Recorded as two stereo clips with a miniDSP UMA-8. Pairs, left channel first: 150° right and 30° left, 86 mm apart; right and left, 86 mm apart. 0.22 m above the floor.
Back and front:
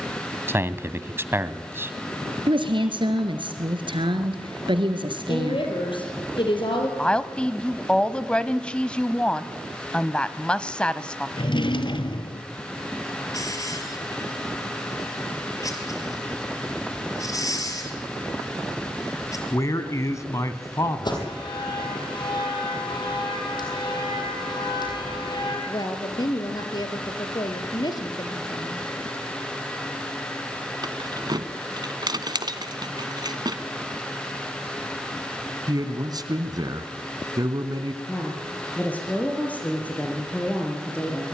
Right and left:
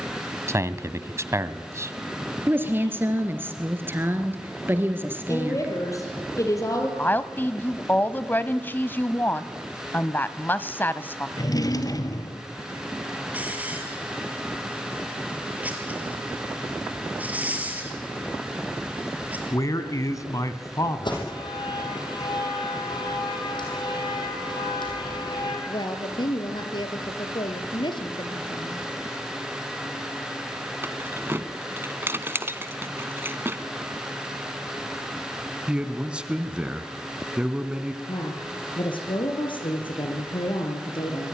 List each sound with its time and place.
0.5 s a man speaking: 65° left, 1.3 m
2.5 s a woman speaking: 25° left, 3 m
5.3 s a woman speaking: 140° right, 6 m
7.0 s a woman speaking: 90° right, 1.1 m
11.4 s a drawer: 130° right, 2 m
13.3 s a hiss: 165° left, 4.5 m
19.5 s a man speaking: 115° right, 2 m
21.1 s an alarm: 120° right, 7 m
25.7 s a woman speaking: 115° right, 3.5 m
30.8 s keys jangling: 35° left, 1.3 m
35.7 s a man speaking: 15° left, 2 m
38.1 s a woman speaking: 75° right, 5 m